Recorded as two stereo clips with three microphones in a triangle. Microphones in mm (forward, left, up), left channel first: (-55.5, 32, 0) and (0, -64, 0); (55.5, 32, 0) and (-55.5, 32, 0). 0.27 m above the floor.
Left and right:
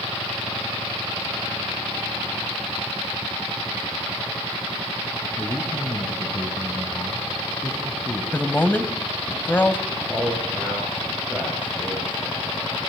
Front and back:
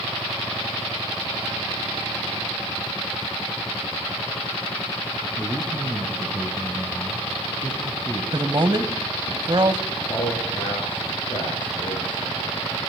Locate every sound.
5.4 s a man speaking: 80° left, 2.5 m
8.3 s a woman speaking: 175° right, 1.6 m
9.9 s a man speaking: 45° left, 7 m